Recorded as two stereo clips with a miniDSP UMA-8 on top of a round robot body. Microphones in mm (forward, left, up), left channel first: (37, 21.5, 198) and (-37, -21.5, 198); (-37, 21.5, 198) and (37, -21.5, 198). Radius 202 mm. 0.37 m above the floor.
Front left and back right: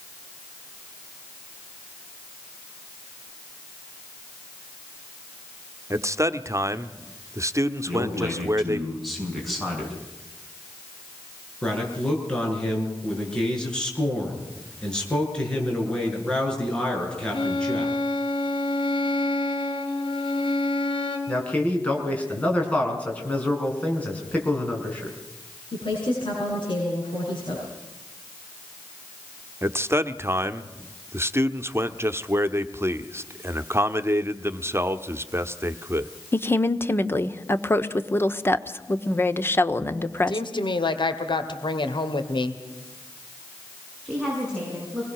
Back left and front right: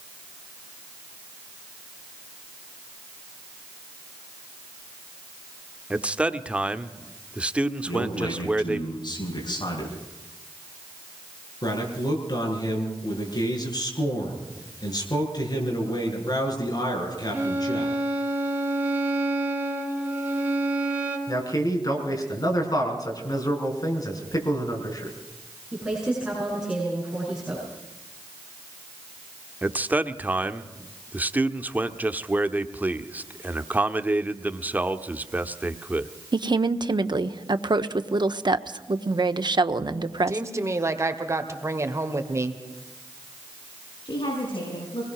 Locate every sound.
5.9 s a man speaking: 105° right, 1.3 m
7.9 s a man speaking: 120° left, 6.5 m
11.6 s a man speaking: 110° left, 6.5 m
17.3 s a violin: 40° left, 4.5 m
21.3 s a man speaking: 105° left, 5 m
25.7 s a woman speaking: 50° left, 7.5 m
29.6 s a man speaking: 95° right, 1.3 m
36.3 s a woman speaking: 30° right, 1.3 m
40.3 s a woman speaking: 20° left, 2 m
44.0 s a woman speaking: 125° left, 6.5 m